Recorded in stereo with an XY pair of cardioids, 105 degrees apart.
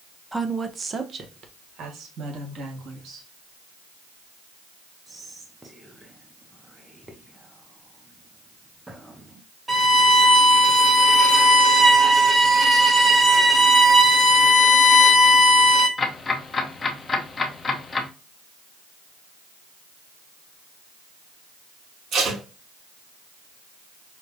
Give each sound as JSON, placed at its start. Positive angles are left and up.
{"t": 0.3, "sound": "a woman speaking", "azimuth_deg": -5, "distance_m": 0.8}
{"t": 5.1, "sound": "whispering", "azimuth_deg": -10, "distance_m": 0.9}
{"t": 9.7, "sound": "a violin", "azimuth_deg": -15, "distance_m": 1.9}
{"t": 16.0, "sound": "ticking", "azimuth_deg": 35, "distance_m": 1.0}
{"t": 22.1, "sound": "tape being pulled", "azimuth_deg": -65, "distance_m": 3.5}